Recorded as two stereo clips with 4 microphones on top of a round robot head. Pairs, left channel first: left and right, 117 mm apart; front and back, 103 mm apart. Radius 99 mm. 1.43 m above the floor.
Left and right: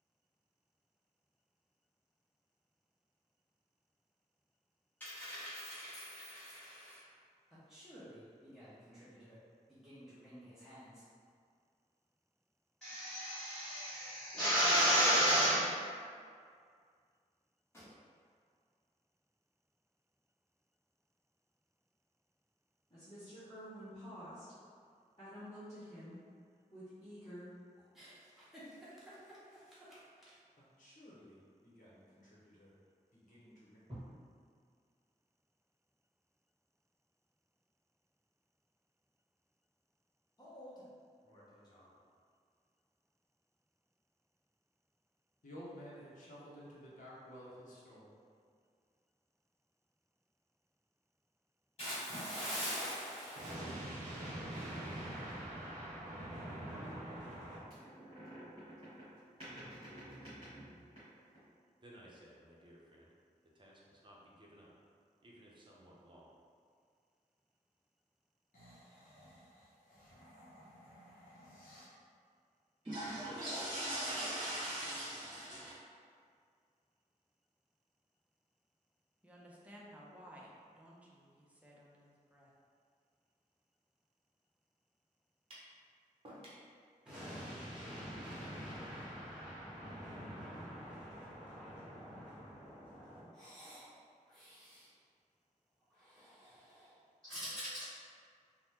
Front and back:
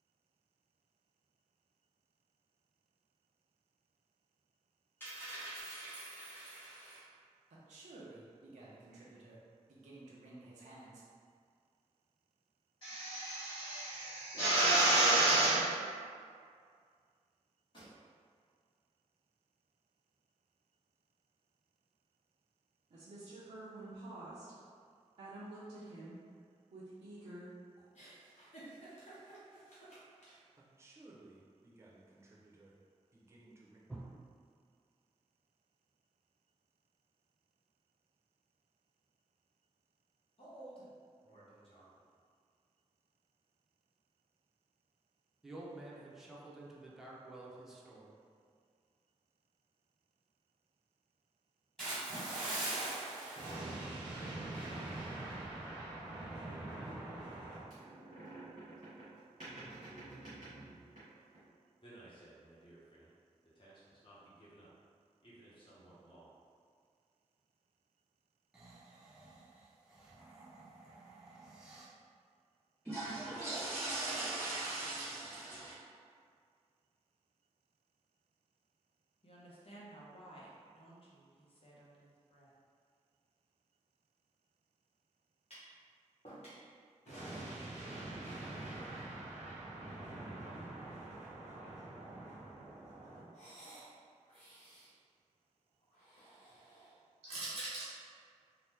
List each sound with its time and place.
5.0 s a dropped coin: 35° left, 0.8 m
7.5 s a man speaking: straight behind, 0.7 m
12.8 s a drill: 10° left, 1.2 m
17.7 s a pop: 30° left, 0.8 m
22.9 s a woman speaking: 155° left, 0.7 m
27.9 s a giggle: straight ahead, 0.8 m
30.6 s a man speaking: 115° left, 0.7 m
33.9 s a thud: 65° right, 1.2 m
40.4 s a man speaking: 35° left, 0.9 m
45.4 s a man speaking: 95° left, 0.6 m
51.8 s a splash: 85° left, 1.3 m
53.4 s an explosion: 95° right, 0.7 m
57.7 s a squeak: 145° right, 1.7 m
61.8 s a man speaking: 40° right, 0.7 m
68.5 s snoring: 95° left, 0.6 m
72.8 s a toilet flushing: 65° right, 1.2 m
79.2 s a woman speaking: 15° right, 0.5 m
85.5 s tapping: 50° right, 0.7 m
87.0 s an explosion: 10° right, 1.0 m
93.3 s breathing: 5° left, 1.1 m
97.2 s crushing: 175° left, 1.2 m